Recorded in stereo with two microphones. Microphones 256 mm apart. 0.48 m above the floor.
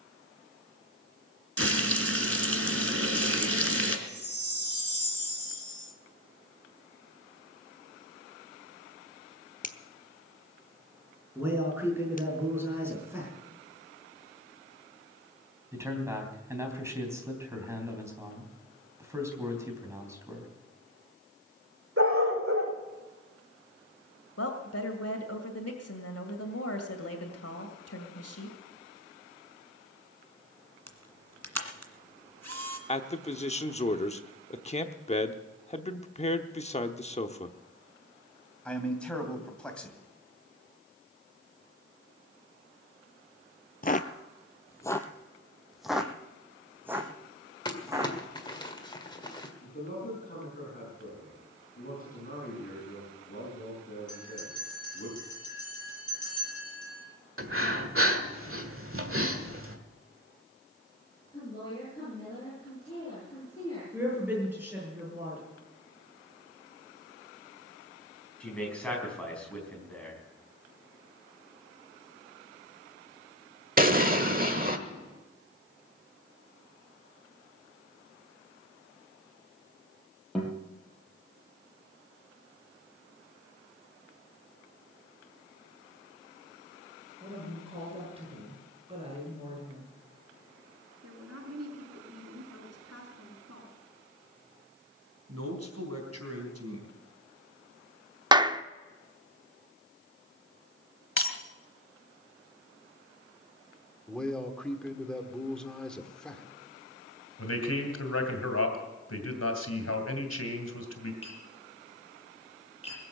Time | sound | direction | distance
1.6 | frying | 60° right (ahead or behind) | 1.5 m
4.1 | a chime | 60° left (ahead or behind) | 2.5 m
9.6 | a finger snap | 30° left (ahead or behind) | 1.0 m
11.3 | a man speaking | 10° right (ahead or behind) | 4.5 m
15.7 | a man speaking | 10° right (ahead or behind) | 3.5 m
22.0 | a dog barking | 60° right (ahead or behind) | 5.5 m
24.4 | a woman speaking | 65° left (ahead or behind) | 2 m
30.9 | a camera shutter | 85° right | 1.8 m
32.9 | a man speaking | 25° left (ahead or behind) | 0.9 m
38.6 | a man speaking | 5° left (ahead or behind) | 3 m
43.8 | footsteps | 35° left (ahead or behind) | 0.7 m
47.6 | crumpling | 15° left (ahead or behind) | 1.9 m
49.6 | a man speaking | 35° left (ahead or behind) | 5.5 m
54.1 | a bell | 15° left (ahead or behind) | 9.5 m
57.4 | breathing | 55° right (ahead or behind) | 1.5 m
61.3 | a woman speaking | 15° left (ahead or behind) | 9.5 m
63.9 | a woman speaking | 5° right (ahead or behind) | 10 m
68.4 | a man speaking | 5° left (ahead or behind) | 5 m
73.8 | an explosion | 35° right (ahead or behind) | 1.1 m
80.3 | a guitar | centre (ahead or behind) | 4 m
87.2 | a woman speaking | 20° right (ahead or behind) | 7 m
91.0 | a woman speaking | 70° right (ahead or behind) | 6 m
95.3 | a man speaking | 75° right (ahead or behind) | 4 m
98.3 | a clap | 15° right (ahead or behind) | 0.5 m
101.2 | breaking glass | 50° left (ahead or behind) | 1.8 m
104.1 | a man speaking | 5° left (ahead or behind) | 1.5 m
107.4 | a man speaking | 70° left (ahead or behind) | 2.5 m
111.2 | tapping | 25° left (ahead or behind) | 10 m